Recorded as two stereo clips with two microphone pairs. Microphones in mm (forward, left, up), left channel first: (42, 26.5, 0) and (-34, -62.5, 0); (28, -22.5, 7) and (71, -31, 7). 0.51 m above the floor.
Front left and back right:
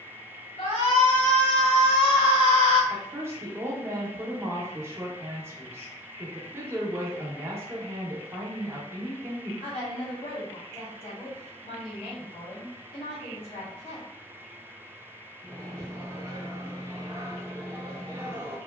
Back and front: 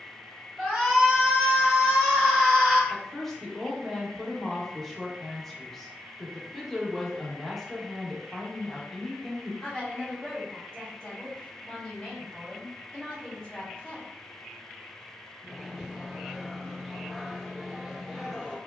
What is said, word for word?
At first the old man put him off with short answers, but the fiddler was a master hand at finding out anything he avevano query 작작자고 money rang for him, an audience rat a tat.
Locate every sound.
0.6 s a shout: 75° left, 1.9 m
2.9 s a woman speaking: 105° right, 0.7 m
9.6 s a woman speaking: 85° left, 1.6 m
15.4 s a microwave: 85° right, 0.5 m